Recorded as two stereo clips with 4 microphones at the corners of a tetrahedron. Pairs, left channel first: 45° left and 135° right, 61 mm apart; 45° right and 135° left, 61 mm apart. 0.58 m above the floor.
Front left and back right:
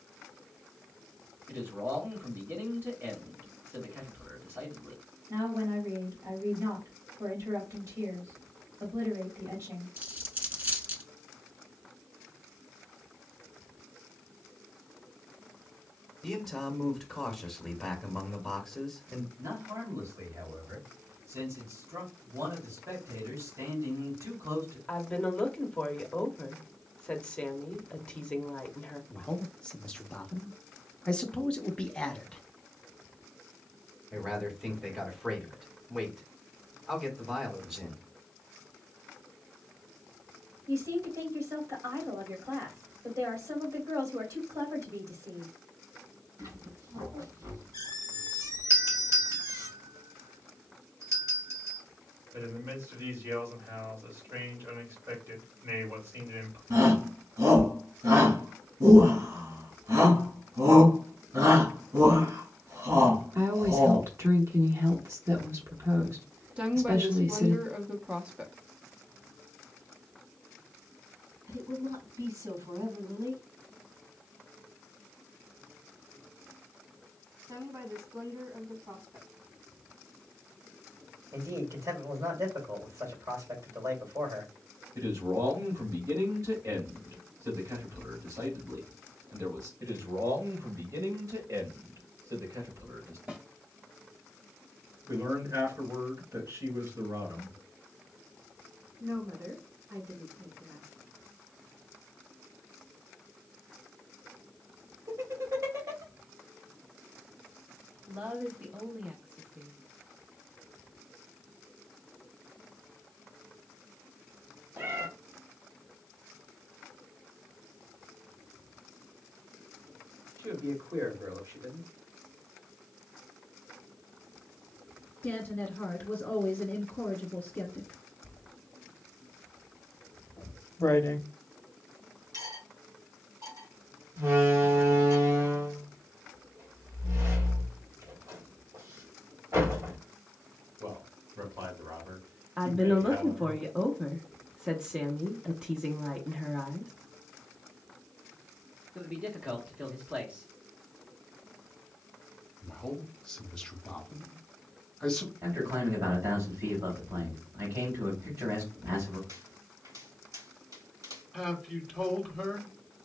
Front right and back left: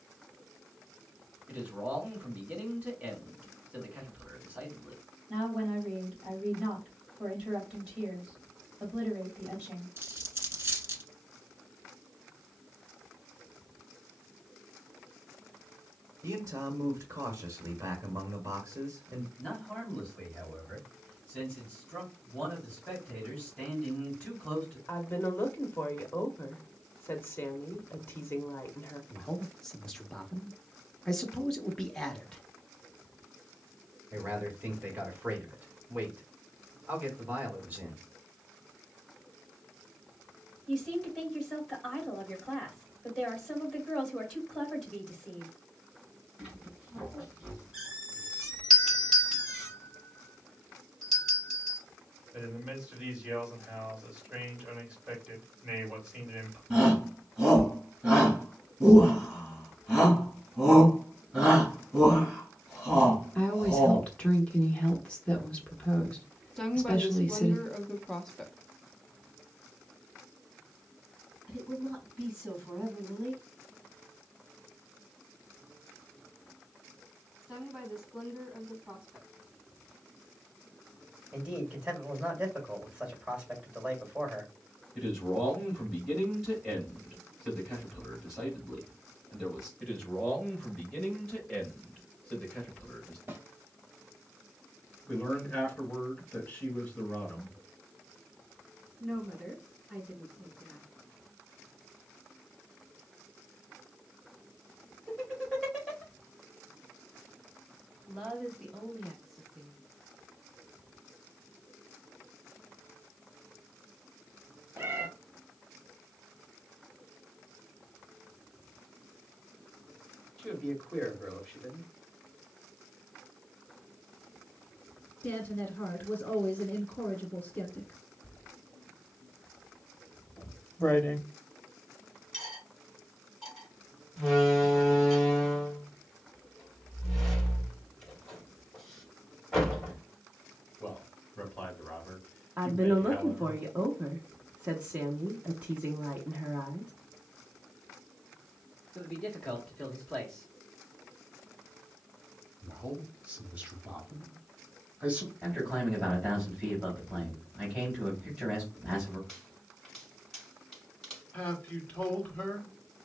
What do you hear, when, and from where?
1.5 s a man speaking: 170° right, 1.5 m
5.3 s a woman speaking: 140° right, 2.5 m
10.0 s a dropped coin: 175° left, 0.8 m
16.2 s a man speaking: 130° left, 1.0 m
19.4 s a man speaking: 120° right, 3 m
24.9 s a woman speaking: 20° right, 0.9 m
29.1 s a man speaking: 15° left, 0.6 m
34.1 s a man speaking: 150° left, 1.3 m
40.7 s a woman speaking: 125° right, 2.5 m
46.4 s a squeak: 140° right, 3 m
48.7 s a doorbell: 130° right, 2.5 m
52.3 s a man speaking: 150° right, 1.8 m
56.7 s a shout: 145° right, 2.5 m
63.4 s a woman speaking: 110° right, 1.0 m
66.6 s a woman speaking: 110° right, 0.7 m
71.5 s a woman speaking: 135° right, 3.5 m
77.4 s a woman speaking: 140° right, 3 m
81.3 s a man speaking: 145° right, 2.0 m
85.0 s a man speaking: 140° right, 2.5 m
89.8 s a man speaking: 130° right, 3 m
93.3 s a snare drum: 165° left, 1.2 m
95.1 s a man speaking: 110° right, 2.5 m
99.0 s a woman speaking: 140° right, 3 m
105.1 s laughter: 125° right, 3 m
108.1 s a woman speaking: 145° right, 0.8 m
114.8 s a cat meowing: 175° right, 0.8 m
120.4 s a man speaking: 130° right, 1.8 m
125.2 s a woman speaking: straight ahead, 1.4 m
128.2 s writing: 15° left, 0.6 m
132.3 s cutlery clinking: 135° right, 3 m
134.2 s a door slam: 125° right, 1.4 m
140.8 s a man speaking: 115° right, 2 m
142.6 s a woman speaking: 170° left, 0.8 m
148.9 s a man speaking: 110° right, 1.3 m
152.6 s a man speaking: 110° left, 1.3 m
155.4 s a man speaking: 145° right, 2.5 m
159.3 s a pop: 125° right, 3.5 m
161.3 s a man speaking: 55° right, 1.2 m